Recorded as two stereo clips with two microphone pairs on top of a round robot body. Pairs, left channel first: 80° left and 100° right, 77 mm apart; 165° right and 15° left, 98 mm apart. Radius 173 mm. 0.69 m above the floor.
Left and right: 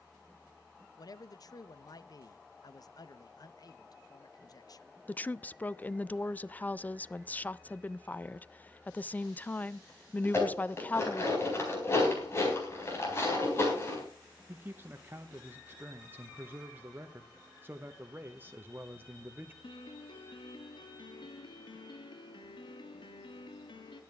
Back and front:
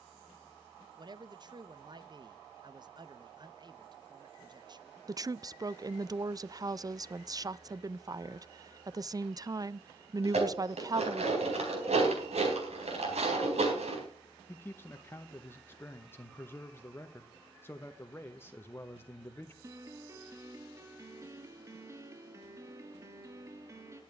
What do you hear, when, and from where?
1.0 s a man speaking: 50° left, 0.7 m
5.1 s a woman speaking: 15° left, 0.5 m
10.2 s dishes clattering: 20° left, 4 m
14.5 s a man speaking: 115° right, 1.1 m
19.6 s a piano: 75° left, 1.5 m